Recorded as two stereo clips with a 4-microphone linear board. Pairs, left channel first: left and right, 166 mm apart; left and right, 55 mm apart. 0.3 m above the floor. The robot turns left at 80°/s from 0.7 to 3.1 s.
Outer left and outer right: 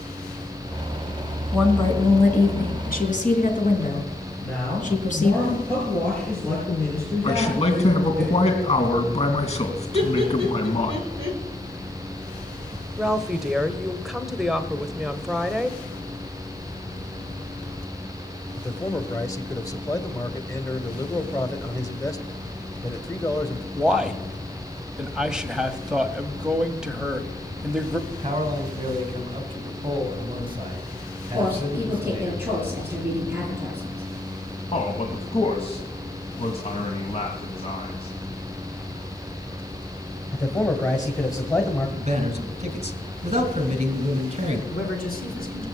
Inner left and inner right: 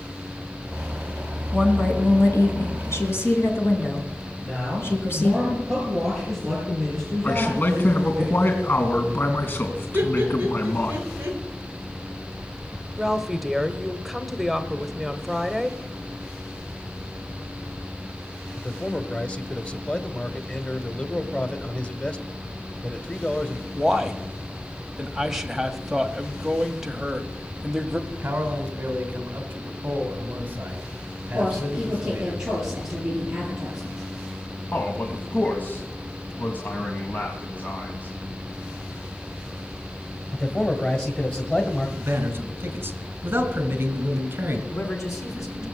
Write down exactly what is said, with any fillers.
One bright moonlit evening, she was seated at the window. Now, she perceived hogwash is like the minister's I should like to have a quiet hour by myself to make up my mind. Ralphie, dear, you'll come to the opera with me on Friday? At the former price, he could have supplied the market and earned a liberal profit on his investment. But at three dollars and... Why? Then I should have thought of going to her and their group... Caroline is really coming up to the pole on one side. Of course, people take their choice after reading advertisements. Oh, but of course. Lord's hiring laughing in his eyes. At the former price, he could have supplied the market banners and tickets without permitting the women carrying. Whoever just sees this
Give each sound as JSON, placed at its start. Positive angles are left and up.
{"t": 1.5, "sound": "a woman speaking", "azimuth_deg": -175, "distance_m": 3.0}
{"t": 4.4, "sound": "a man speaking", "side_deg": 10, "distance_m": 6.0}
{"t": 7.2, "sound": "a man speaking", "side_deg": 40, "distance_m": 3.5}
{"t": 9.9, "sound": "laughter", "side_deg": -35, "distance_m": 4.0}
{"t": 13.0, "sound": "a woman speaking", "side_deg": 0, "distance_m": 0.9}
{"t": 18.6, "sound": "a man speaking", "side_deg": 20, "distance_m": 1.2}
{"t": 23.8, "sound": "a man speaking", "side_deg": -5, "distance_m": 1.4}
{"t": 28.1, "sound": "a man speaking", "side_deg": -30, "distance_m": 2.5}
{"t": 31.3, "sound": "a woman speaking", "side_deg": -10, "distance_m": 6.0}
{"t": 34.7, "sound": "a man speaking", "side_deg": 35, "distance_m": 1.7}
{"t": 40.3, "sound": "a man speaking", "side_deg": 25, "distance_m": 1.7}
{"t": 42.0, "sound": "a man speaking", "side_deg": -40, "distance_m": 1.9}
{"t": 44.7, "sound": "a man speaking", "side_deg": 60, "distance_m": 3.5}